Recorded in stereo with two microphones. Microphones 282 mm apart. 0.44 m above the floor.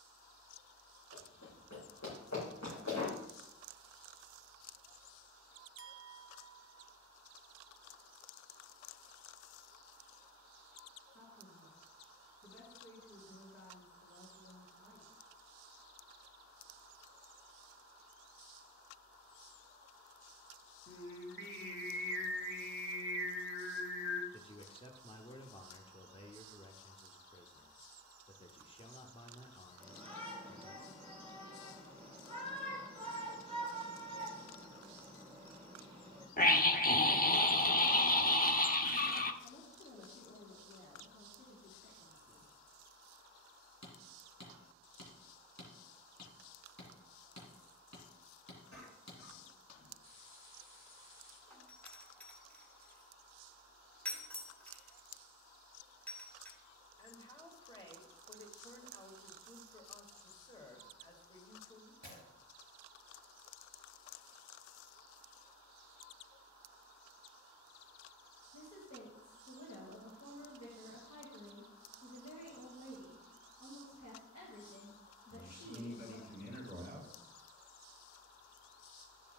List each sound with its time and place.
1.1 s running footsteps: 70° left (ahead or behind), 5.5 m; by 3.1 s 75° left (ahead or behind), 7.5 m
5.8 s a clink: 45° right (ahead or behind), 1.0 m
11.1 s a woman speaking: 70° left (ahead or behind), 5.5 m
20.9 s singing: 40° left (ahead or behind), 1.6 m
24.3 s a man speaking: 20° left (ahead or behind), 0.8 m
29.8 s a shout: 20° right (ahead or behind), 3.5 m
36.4 s a scream: 30° left (ahead or behind), 0.8 m
39.4 s a woman speaking: 55° left (ahead or behind), 3 m
43.8 s hammering: 80° left, 2.5 m
48.7 s a cough: 55° left (ahead or behind), 5 m
50.0 s frying: 70° left (ahead or behind), 4.5 m
51.5 s a doorbell: 5° left (ahead or behind), 2 m
57.0 s a man speaking: 15° left (ahead or behind), 1.8 m
62.0 s breaking glass: 55° left (ahead or behind), 4.5 m
68.5 s a woman speaking: 65° left (ahead or behind), 2 m
75.3 s a man speaking: 65° left (ahead or behind), 5.5 m